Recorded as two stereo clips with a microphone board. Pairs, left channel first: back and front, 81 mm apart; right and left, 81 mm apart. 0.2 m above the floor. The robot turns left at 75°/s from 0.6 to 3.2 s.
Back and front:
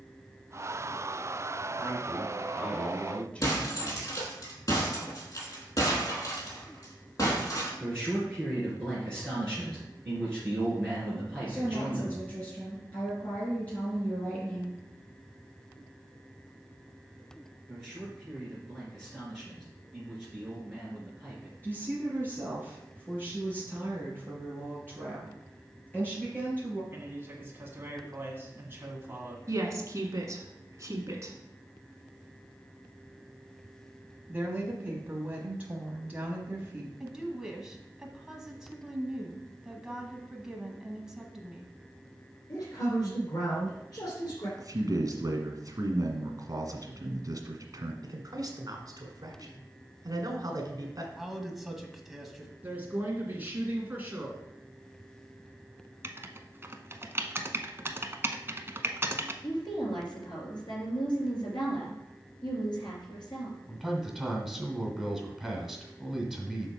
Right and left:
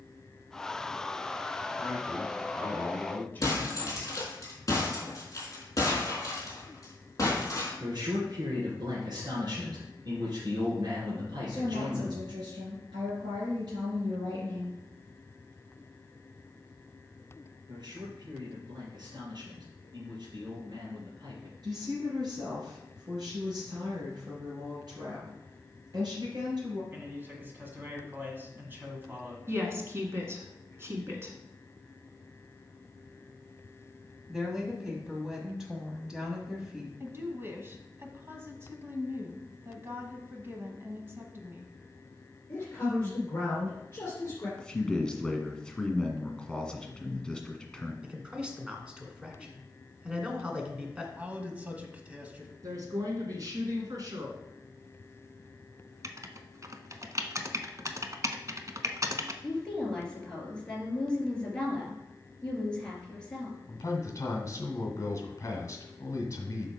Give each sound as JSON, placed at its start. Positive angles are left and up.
{"t": 1.8, "sound": "a man speaking", "azimuth_deg": -15, "distance_m": 1.6}
{"t": 3.4, "sound": "breaking glass", "azimuth_deg": -140, "distance_m": 4.0}
{"t": 7.8, "sound": "a man speaking", "azimuth_deg": 100, "distance_m": 3.0}
{"t": 11.5, "sound": "a woman speaking", "azimuth_deg": 110, "distance_m": 3.5}
{"t": 17.7, "sound": "a man speaking", "azimuth_deg": 90, "distance_m": 2.5}
{"t": 21.6, "sound": "a woman speaking", "azimuth_deg": 115, "distance_m": 4.0}
{"t": 26.9, "sound": "a man speaking", "azimuth_deg": 45, "distance_m": 1.8}
{"t": 29.5, "sound": "a woman speaking", "azimuth_deg": 40, "distance_m": 1.7}
{"t": 34.3, "sound": "a woman speaking", "azimuth_deg": 20, "distance_m": 1.1}
{"t": 37.0, "sound": "a woman speaking", "azimuth_deg": 75, "distance_m": 1.3}
{"t": 42.5, "sound": "a man speaking", "azimuth_deg": -150, "distance_m": 2.5}
{"t": 44.6, "sound": "a man speaking", "azimuth_deg": -10, "distance_m": 1.6}
{"t": 48.0, "sound": "a man speaking", "azimuth_deg": 15, "distance_m": 1.6}
{"t": 51.2, "sound": "a man speaking", "azimuth_deg": 80, "distance_m": 1.0}
{"t": 52.6, "sound": "a woman speaking", "azimuth_deg": 65, "distance_m": 2.0}
{"t": 56.0, "sound": "writing", "azimuth_deg": 55, "distance_m": 0.7}
{"t": 59.4, "sound": "a woman speaking", "azimuth_deg": -170, "distance_m": 2.5}
{"t": 63.7, "sound": "a man speaking", "azimuth_deg": -95, "distance_m": 1.5}